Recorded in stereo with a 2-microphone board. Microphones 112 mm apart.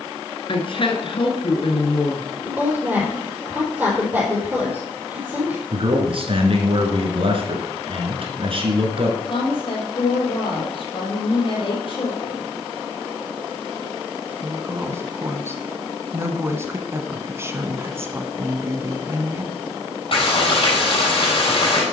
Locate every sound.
0.5 s a woman speaking: 50° left (ahead or behind), 1.9 m
2.5 s a woman speaking: 15° right (ahead or behind), 4.5 m
5.7 s a man speaking: 55° right (ahead or behind), 2 m
9.2 s a woman speaking: 50° left (ahead or behind), 5.5 m
14.4 s a woman speaking: 20° right (ahead or behind), 1.3 m
20.1 s frying: 50° left (ahead or behind), 6 m